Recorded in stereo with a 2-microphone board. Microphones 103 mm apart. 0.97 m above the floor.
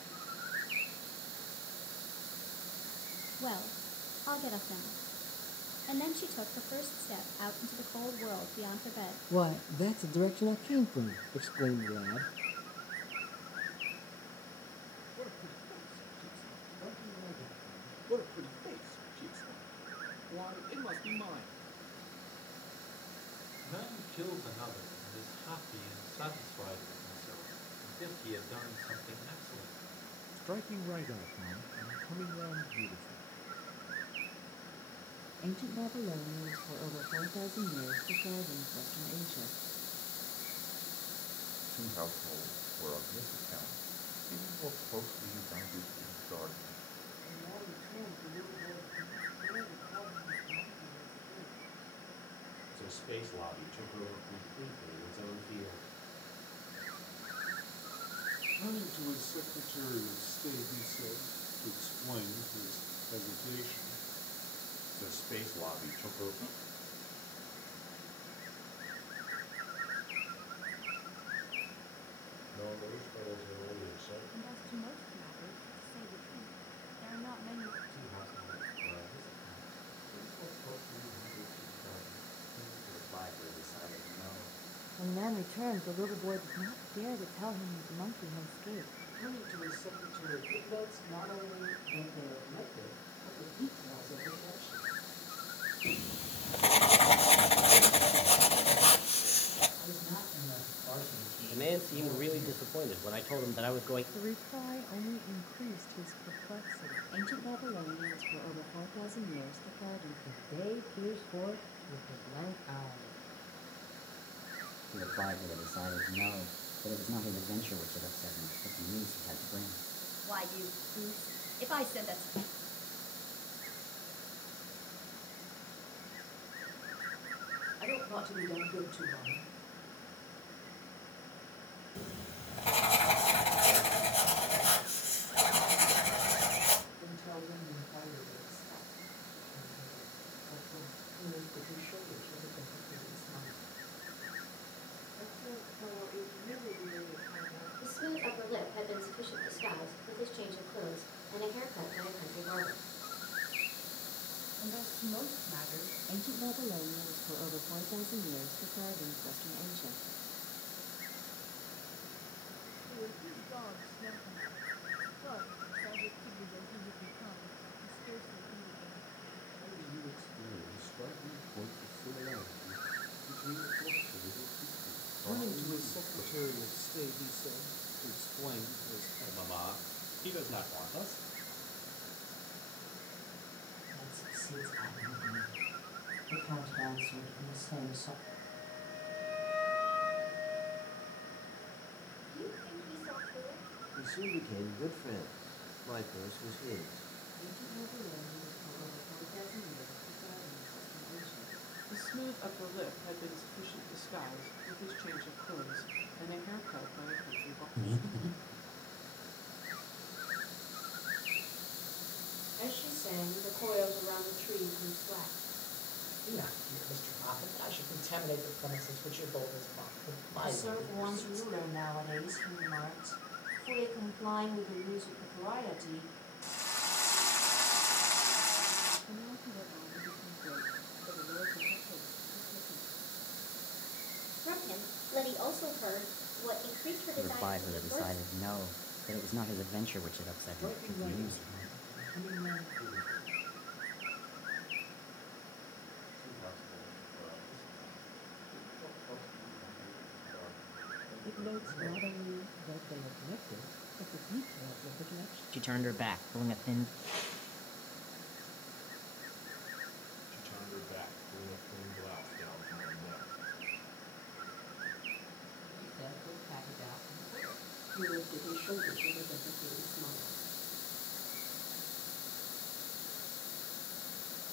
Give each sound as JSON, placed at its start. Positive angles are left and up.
{"t": 3.4, "sound": "a woman speaking", "side_deg": 45, "distance_m": 0.9}
{"t": 9.3, "sound": "a man speaking", "side_deg": 55, "distance_m": 0.5}
{"t": 15.2, "sound": "a man speaking", "side_deg": 45, "distance_m": 0.6}
{"t": 16.7, "sound": "a man speaking", "side_deg": 35, "distance_m": 3.0}
{"t": 18.1, "sound": "a man speaking", "side_deg": -75, "distance_m": 1.1}
{"t": 23.6, "sound": "a man speaking", "side_deg": 10, "distance_m": 2.5}
{"t": 30.4, "sound": "a man speaking", "side_deg": -20, "distance_m": 0.5}
{"t": 35.4, "sound": "a woman speaking", "side_deg": 0, "distance_m": 0.7}
{"t": 41.6, "sound": "a man speaking", "side_deg": -25, "distance_m": 1.2}
{"t": 47.2, "sound": "a woman speaking", "side_deg": 45, "distance_m": 5.5}
{"t": 52.8, "sound": "a man speaking", "side_deg": 60, "distance_m": 3.0}
{"t": 58.5, "sound": "a man speaking", "side_deg": 55, "distance_m": 2.0}
{"t": 65.0, "sound": "a man speaking", "side_deg": 25, "distance_m": 2.0}
{"t": 66.4, "sound": "a snare drum", "side_deg": -10, "distance_m": 5.0}
{"t": 72.5, "sound": "a man speaking", "side_deg": 80, "distance_m": 4.0}
{"t": 74.3, "sound": "a woman speaking", "side_deg": -10, "distance_m": 0.7}
{"t": 77.8, "sound": "a man speaking", "side_deg": 50, "distance_m": 3.5}
{"t": 82.9, "sound": "a man speaking", "side_deg": 0, "distance_m": 3.0}
{"t": 85.0, "sound": "a woman speaking", "side_deg": -15, "distance_m": 0.6}
{"t": 89.2, "sound": "a man speaking", "side_deg": 10, "distance_m": 2.5}
{"t": 90.5, "sound": "a man speaking", "side_deg": 35, "distance_m": 6.5}
{"t": 95.8, "sound": "writing", "side_deg": 65, "distance_m": 0.5}
{"t": 99.8, "sound": "a man speaking", "side_deg": 75, "distance_m": 4.5}
{"t": 101.5, "sound": "a man speaking", "side_deg": 15, "distance_m": 0.9}
{"t": 104.1, "sound": "a woman speaking", "side_deg": 20, "distance_m": 0.6}
{"t": 107.1, "sound": "a woman speaking", "side_deg": 65, "distance_m": 1.1}
{"t": 110.2, "sound": "a man speaking", "side_deg": 40, "distance_m": 1.0}
{"t": 114.9, "sound": "a man speaking", "side_deg": -15, "distance_m": 0.9}
{"t": 120.3, "sound": "a woman speaking", "side_deg": -15, "distance_m": 1.9}
{"t": 122.4, "sound": "a snare drum", "side_deg": 55, "distance_m": 0.9}
{"t": 127.8, "sound": "a woman speaking", "side_deg": 5, "distance_m": 3.0}
{"t": 131.9, "sound": "writing", "side_deg": 70, "distance_m": 1.7}
{"t": 137.0, "sound": "a woman speaking", "side_deg": 70, "distance_m": 4.0}
{"t": 141.2, "sound": "a woman speaking", "side_deg": -25, "distance_m": 2.5}
{"t": 145.2, "sound": "a woman speaking", "side_deg": 10, "distance_m": 6.0}
{"t": 147.8, "sound": "a woman speaking", "side_deg": 45, "distance_m": 5.0}
{"t": 154.6, "sound": "a woman speaking", "side_deg": -10, "distance_m": 4.0}
{"t": 156.1, "sound": "a woman speaking", "side_deg": -45, "distance_m": 1.2}
{"t": 162.9, "sound": "a woman speaking", "side_deg": 40, "distance_m": 0.9}
{"t": 169.6, "sound": "a man speaking", "side_deg": 20, "distance_m": 1.7}
{"t": 175.2, "sound": "a man speaking", "side_deg": 50, "distance_m": 1.3}
{"t": 179.2, "sound": "a man speaking", "side_deg": 70, "distance_m": 1.9}
{"t": 183.9, "sound": "a woman speaking", "side_deg": 45, "distance_m": 5.5}
{"t": 188.2, "sound": "a flute", "side_deg": -5, "distance_m": 4.0}
{"t": 192.2, "sound": "a woman speaking", "side_deg": 0, "distance_m": 5.0}
{"t": 193.9, "sound": "a man speaking", "side_deg": 30, "distance_m": 1.3}
{"t": 197.4, "sound": "a woman speaking", "side_deg": 45, "distance_m": 5.0}
{"t": 201.9, "sound": "a woman speaking", "side_deg": 35, "distance_m": 1.7}
{"t": 207.8, "sound": "breathing", "side_deg": -50, "distance_m": 1.0}
{"t": 212.6, "sound": "a woman speaking", "side_deg": 55, "distance_m": 3.5}
{"t": 216.3, "sound": "a man speaking", "side_deg": 70, "distance_m": 4.0}
{"t": 220.4, "sound": "a woman speaking", "side_deg": 50, "distance_m": 5.0}
{"t": 226.4, "sound": "a drill", "side_deg": 25, "distance_m": 1.2}
{"t": 229.1, "sound": "a woman speaking", "side_deg": -35, "distance_m": 1.5}
{"t": 234.4, "sound": "a woman speaking", "side_deg": 65, "distance_m": 3.5}
{"t": 237.2, "sound": "a man speaking", "side_deg": 15, "distance_m": 0.7}
{"t": 240.5, "sound": "a man speaking", "side_deg": 80, "distance_m": 2.5}
{"t": 246.1, "sound": "a man speaking", "side_deg": 60, "distance_m": 4.5}
{"t": 251.2, "sound": "a man speaking", "side_deg": -60, "distance_m": 0.8}
{"t": 255.5, "sound": "a man speaking", "side_deg": -10, "distance_m": 0.8}
{"t": 257.0, "sound": "a whoosh", "side_deg": 75, "distance_m": 3.5}
{"t": 260.3, "sound": "a man speaking", "side_deg": 75, "distance_m": 3.0}
{"t": 265.8, "sound": "a man speaking", "side_deg": 35, "distance_m": 5.5}
{"t": 267.9, "sound": "a woman speaking", "side_deg": 60, "distance_m": 3.0}